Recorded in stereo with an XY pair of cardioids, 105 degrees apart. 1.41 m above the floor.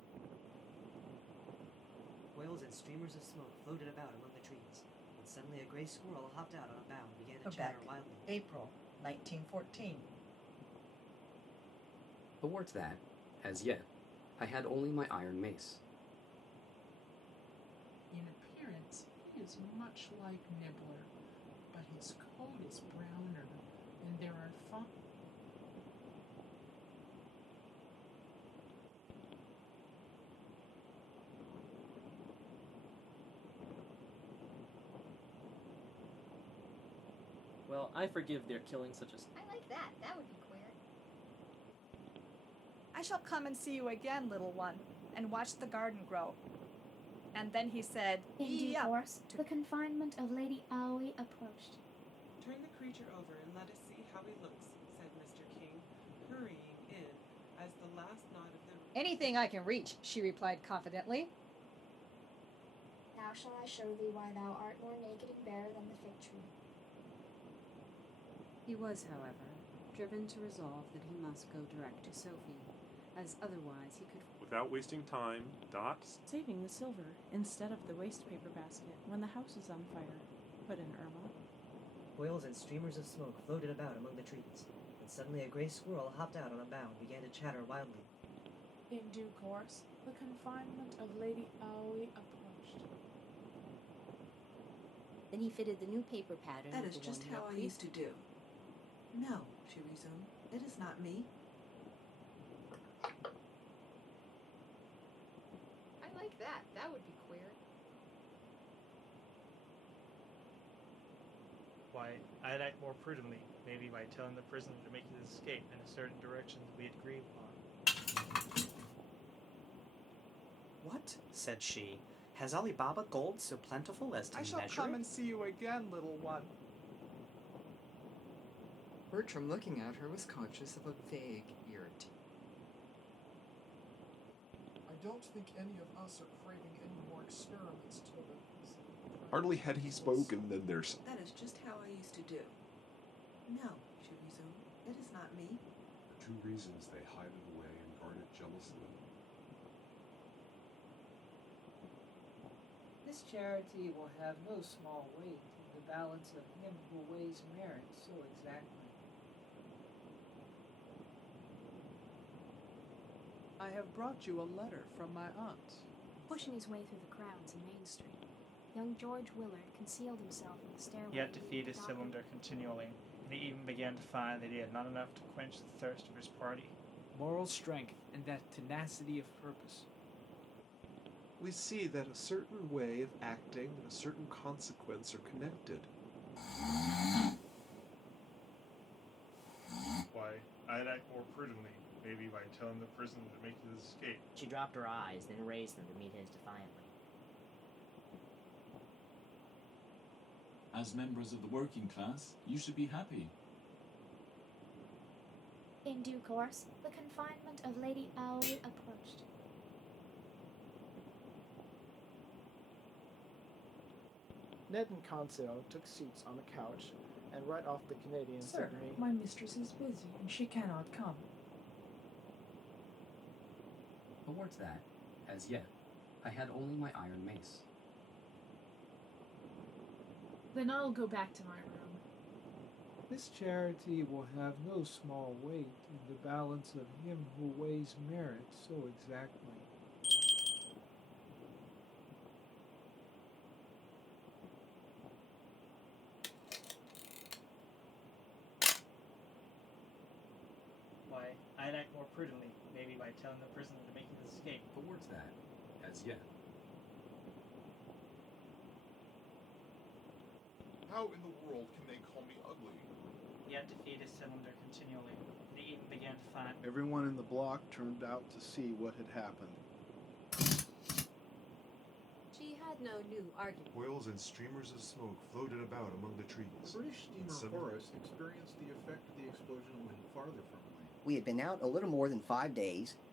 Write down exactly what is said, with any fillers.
Coils and streamers of smoke floated about among the trees, when suddenly a gray squirrel hopped out on a bough and began to Quebec, chatter wildly. April nineteen fourteen. Towards that, as yet, I had only my iron mace. In appearance, he is much like Nibbler, but his coat is browner, and there are fun. Well, I forgive their killing such a... I like that. That would be queer. I shall come and see you again, little one, and watch the garden grow. And then he said, In due course, the confinement of Lady Aoi approached. Turn the creature over and let us see how he looks, said Mister King, hurrying in as the last nod of the... Anything I can reach, she replied confidently. Now shall I show thee why thou art more naked and bare than the fig tree. He was, however, driven to resolve that he must go direct to Sophie, as otherwise he could... Without wasting time, Dot... Saving the silver instead of the waste paper basket when the house is on fire, put in Irma. Coils and streamers of smoke floated about among the trees, and suddenly a gray squirrel hopped out on a bough and began to chatter wildly. In due course, the confinement of Lady Aoi approached. Then he fitted the new paper pattern. That is just how I used to do. No, she resumed, it is not me. I like that. That would be queer. Why, I'd act more prudently, maybe by telling the prisoner to make his escape in a certain direction that we had agreed upon. What? Said she. Has Ali Baba gold so plentiful as to measure it? I shall come and see you again, little one. Bertram, looking at her, was conscious of a vague irritation. I don't think any of us are craving any more experiments, Tobin. Hardly had he spoken than there's... That is just how I used to do. No, she resumed, it is not me. For two reasons they hide it away and guard it jealously. This charity will have no small weight in the balance of him who weighs merit so exactly. I have brought you a letter from my aunt. Pushing his way through the crowds in Main Street, young George Willard concealed himself in the stairway. He had to feed his cylinder continually, and he even began to find that he had not enough to quench the thirst of his party. Moral strength and that tenacity of purpose. We see that a certain way of acting and a certain consequence are connected. Why, I'd act more prudently, maybe by telling the prisoner to make his escape. She dropped her eyes, then raised them to meet his defiantly. As members of the working class, you should be happy. In due course, the confinement of Lady Aoi approached. Ned and Conseil took seats on the couch, and right off the Canadian Sir, said to me, my mistress is busy, and she cannot come. Towards that, as yet, I had only my iron mace. Then I'll go back to my room. This charity will have no small weight in the balance of him who weighs merit so exactly. Why, I'd act more prudently, maybe by telling the prisoner to make his escape. Towards that, as yet. How in the world can they call me ugly? He had to feed his cylinder continually, and he even began to find... Everyone in the block turned out to see what had happened. She had no new argument. Coils and streamers of smoke floated about among the trees. British steamer Horace experienced the effect of the explosion when farther from land. We had been out a little more than five days,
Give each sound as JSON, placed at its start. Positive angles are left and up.
{"t": 2.4, "sound": "a man speaking", "azimuth_deg": -20, "distance_m": 0.9}
{"t": 7.4, "sound": "a woman speaking", "azimuth_deg": -10, "distance_m": 1.0}
{"t": 12.4, "sound": "a man speaking", "azimuth_deg": 40, "distance_m": 0.7}
{"t": 18.1, "sound": "a woman speaking", "azimuth_deg": 65, "distance_m": 1.1}
{"t": 37.7, "sound": "a man speaking", "azimuth_deg": 0, "distance_m": 0.6}
{"t": 39.4, "sound": "a woman speaking", "azimuth_deg": 15, "distance_m": 0.9}
{"t": 42.9, "sound": "a woman speaking", "azimuth_deg": -20, "distance_m": 0.5}
{"t": 48.4, "sound": "a woman speaking", "azimuth_deg": -5, "distance_m": 0.6}
{"t": 52.4, "sound": "a woman speaking", "azimuth_deg": 65, "distance_m": 1.0}
{"t": 59.0, "sound": "a woman speaking", "azimuth_deg": -25, "distance_m": 0.5}
{"t": 63.1, "sound": "a woman speaking", "azimuth_deg": 70, "distance_m": 1.3}
{"t": 68.7, "sound": "a woman speaking", "azimuth_deg": -5, "distance_m": 0.6}
{"t": 74.4, "sound": "a man speaking", "azimuth_deg": -5, "distance_m": 0.6}
{"t": 76.3, "sound": "a woman speaking", "azimuth_deg": -15, "distance_m": 0.5}
{"t": 82.2, "sound": "a man speaking", "azimuth_deg": 30, "distance_m": 0.8}
{"t": 88.9, "sound": "a woman speaking", "azimuth_deg": -40, "distance_m": 0.7}
{"t": 95.3, "sound": "a woman speaking", "azimuth_deg": -20, "distance_m": 0.5}
{"t": 96.7, "sound": "a woman speaking", "azimuth_deg": 65, "distance_m": 1.2}
{"t": 102.7, "sound": "crushing", "azimuth_deg": 65, "distance_m": 1.2}
{"t": 106.0, "sound": "a woman speaking", "azimuth_deg": -5, "distance_m": 0.9}
{"t": 111.9, "sound": "a man speaking", "azimuth_deg": -55, "distance_m": 0.5}
{"t": 117.9, "sound": "a rattle", "azimuth_deg": 70, "distance_m": 1.0}
{"t": 120.8, "sound": "a man speaking", "azimuth_deg": -20, "distance_m": 0.8}
{"t": 124.3, "sound": "a woman speaking", "azimuth_deg": -15, "distance_m": 0.6}
{"t": 129.1, "sound": "a woman speaking", "azimuth_deg": 45, "distance_m": 0.7}
{"t": 134.9, "sound": "a woman speaking", "azimuth_deg": -5, "distance_m": 1.1}
{"t": 139.3, "sound": "a man speaking", "azimuth_deg": 35, "distance_m": 0.6}
{"t": 141.1, "sound": "a woman speaking", "azimuth_deg": 70, "distance_m": 1.0}
{"t": 146.1, "sound": "a man speaking", "azimuth_deg": 65, "distance_m": 1.1}
{"t": 153.1, "sound": "a man speaking", "azimuth_deg": 65, "distance_m": 1.1}
{"t": 163.6, "sound": "a woman speaking", "azimuth_deg": 15, "distance_m": 0.6}
{"t": 166.3, "sound": "a woman speaking", "azimuth_deg": 35, "distance_m": 0.6}
{"t": 171.1, "sound": "a man speaking", "azimuth_deg": -30, "distance_m": 0.8}
{"t": 177.1, "sound": "a man speaking", "azimuth_deg": 40, "distance_m": 0.5}
{"t": 181.4, "sound": "a man speaking", "azimuth_deg": -15, "distance_m": 0.7}
{"t": 186.4, "sound": "snoring", "azimuth_deg": 55, "distance_m": 1.0}
{"t": 190.1, "sound": "a man speaking", "azimuth_deg": 65, "distance_m": 1.0}
{"t": 194.4, "sound": "a man speaking", "azimuth_deg": -30, "distance_m": 0.6}
{"t": 200.7, "sound": "a man speaking", "azimuth_deg": 60, "distance_m": 1.1}
{"t": 205.8, "sound": "a woman speaking", "azimuth_deg": -55, "distance_m": 0.7}
{"t": 208.4, "sound": "a clunk", "azimuth_deg": 70, "distance_m": 1.0}
{"t": 214.7, "sound": "a man speaking", "azimuth_deg": -35, "distance_m": 0.5}
{"t": 218.4, "sound": "a woman speaking", "azimuth_deg": 65, "distance_m": 1.0}
{"t": 224.3, "sound": "a man speaking", "azimuth_deg": 65, "distance_m": 1.1}
{"t": 230.5, "sound": "a woman speaking", "azimuth_deg": -40, "distance_m": 0.6}
{"t": 233.1, "sound": "a man speaking", "azimuth_deg": 45, "distance_m": 0.5}
{"t": 240.0, "sound": "a bell", "azimuth_deg": 20, "distance_m": 0.5}
{"t": 246.2, "sound": "a camera shutter", "azimuth_deg": 45, "distance_m": 0.6}
{"t": 251.1, "sound": "a man speaking", "azimuth_deg": 70, "distance_m": 0.7}
{"t": 254.7, "sound": "a man speaking", "azimuth_deg": 65, "distance_m": 1.1}
{"t": 260.9, "sound": "a man speaking", "azimuth_deg": 55, "distance_m": 0.9}
{"t": 263.5, "sound": "a man speaking", "azimuth_deg": 65, "distance_m": 1.2}
{"t": 266.6, "sound": "a man speaking", "azimuth_deg": 15, "distance_m": 0.5}
{"t": 270.3, "sound": "a drill", "azimuth_deg": 65, "distance_m": 1.0}
{"t": 272.3, "sound": "a woman speaking", "azimuth_deg": 0, "distance_m": 0.8}
{"t": 273.7, "sound": "a man speaking", "azimuth_deg": -20, "distance_m": 1.0}
{"t": 276.6, "sound": "a man speaking", "azimuth_deg": -15, "distance_m": 0.7}
{"t": 281.1, "sound": "a man speaking", "azimuth_deg": 15, "distance_m": 0.5}